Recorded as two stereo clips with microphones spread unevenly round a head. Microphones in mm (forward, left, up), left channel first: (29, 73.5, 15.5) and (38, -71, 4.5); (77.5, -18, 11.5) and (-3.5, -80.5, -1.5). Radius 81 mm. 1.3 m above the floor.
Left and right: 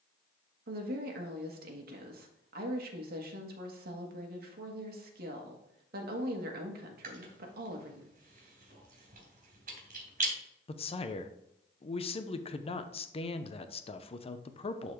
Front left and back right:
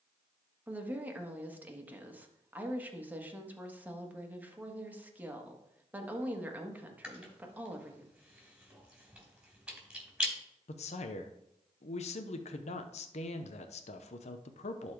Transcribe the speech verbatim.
From the very earliest ages, Irish musicians were celebrated for their skill, not only in their own country, but all over Europe. But sire, we simply could not stand that stuff without the purple.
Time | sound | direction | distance
0.7 | a woman speaking | 70° right | 1.7 m
7.0 | chewing | 60° right | 3 m
10.7 | a man speaking | 45° left | 0.8 m